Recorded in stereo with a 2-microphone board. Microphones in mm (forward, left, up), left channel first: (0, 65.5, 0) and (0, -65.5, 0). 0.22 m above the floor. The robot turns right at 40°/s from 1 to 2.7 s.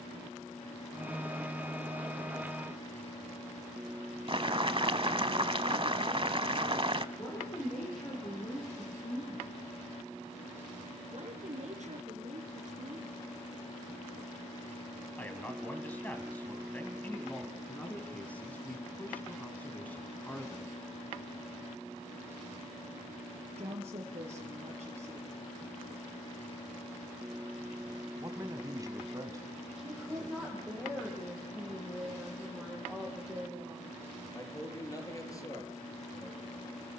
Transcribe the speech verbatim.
I am not going to stand this sort of thing any longer. In other cases, we push the observations farther. John said this in much excitement. What men are these you return to? He could not bear the opinion there on the word all the day long. I told you nothing of the sort.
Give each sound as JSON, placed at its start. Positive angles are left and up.
{"t": 4.3, "sound": "boiling", "side_deg": -45, "distance_m": 0.8}
{"t": 7.2, "sound": "a woman speaking", "side_deg": 35, "distance_m": 7.5}
{"t": 11.1, "sound": "a woman speaking", "side_deg": -65, "distance_m": 2.5}
{"t": 15.2, "sound": "a man speaking", "side_deg": 10, "distance_m": 2.0}
{"t": 17.7, "sound": "a man speaking", "side_deg": 10, "distance_m": 2.0}
{"t": 23.6, "sound": "a woman speaking", "side_deg": -55, "distance_m": 4.5}
{"t": 28.2, "sound": "a man speaking", "side_deg": -30, "distance_m": 1.2}
{"t": 29.8, "sound": "a woman speaking", "side_deg": -5, "distance_m": 9.5}
{"t": 34.3, "sound": "a man speaking", "side_deg": 25, "distance_m": 4.5}